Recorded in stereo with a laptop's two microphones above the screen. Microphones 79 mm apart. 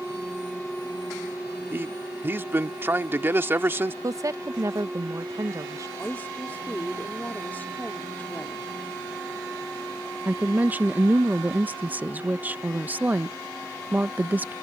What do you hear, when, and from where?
1.7 s a man speaking: 30° right (ahead or behind)
4.0 s a woman speaking: 45° right (ahead or behind)
6.0 s a woman speaking: 25° left (ahead or behind)
10.2 s a woman speaking: 25° right (ahead or behind)